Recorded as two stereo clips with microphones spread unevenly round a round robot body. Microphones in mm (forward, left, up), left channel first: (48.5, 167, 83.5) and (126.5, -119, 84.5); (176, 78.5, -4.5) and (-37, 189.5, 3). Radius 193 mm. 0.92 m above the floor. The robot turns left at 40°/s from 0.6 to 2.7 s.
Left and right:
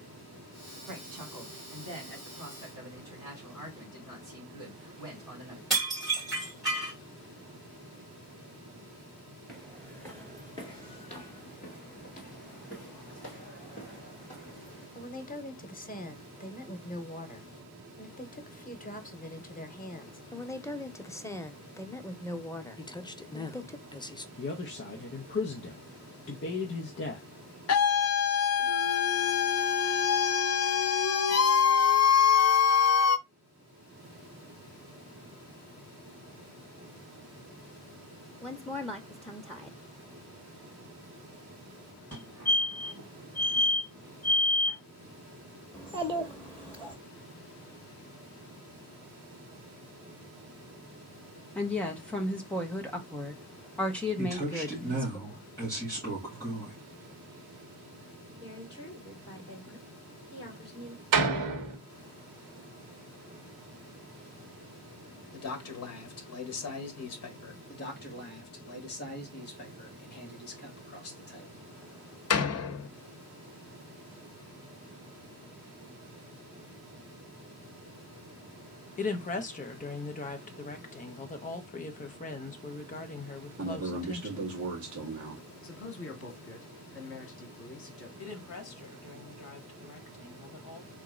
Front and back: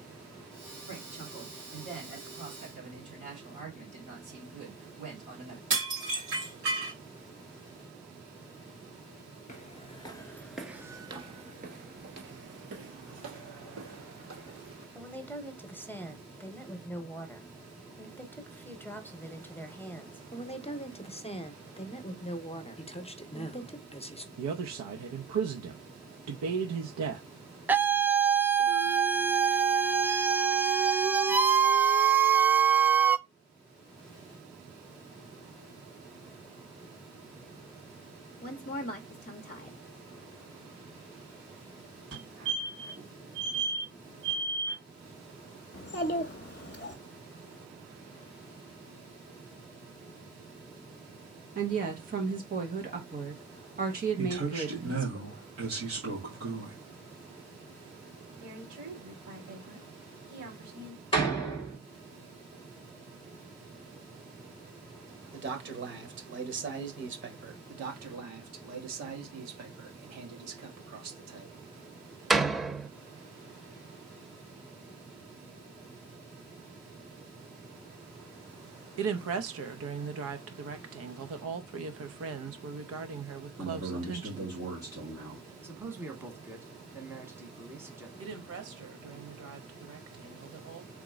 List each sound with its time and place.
0.9 s a woman speaking: 80° right, 2.5 m; by 5.6 s 155° right, 2.5 m
5.7 s dishes clattering: 165° right, 2.5 m
9.5 s footsteps: 20° left, 1.1 m; by 14.8 s 175° left, 2.5 m
14.9 s a woman speaking: 50° left, 1.1 m
20.3 s a woman speaking: 25° left, 0.9 m
22.8 s a man speaking: 30° left, 0.9 m
24.4 s a man speaking: 160° left, 0.6 m
27.7 s a scream: 70° left, 0.8 m
38.4 s a woman speaking: 15° left, 0.7 m
42.1 s a fire alarm: 170° right, 3 m
45.7 s a child speaking: 25° left, 0.7 m
51.5 s a woman speaking: 170° right, 0.8 m
54.2 s a man speaking: 175° right, 1.9 m
58.4 s a woman speaking: 175° right, 2.5 m
61.1 s a door slam: 105° right, 1.4 m
65.3 s a man speaking: 125° left, 1.3 m
67.7 s a man speaking: 165° left, 1.4 m
72.3 s a door slam: 65° left, 0.8 m
79.0 s a woman speaking: 165° left, 0.6 m
83.6 s a man speaking: 140° right, 1.5 m
85.6 s a man speaking: 70° left, 1.2 m
88.2 s a woman speaking: 140° left, 1.6 m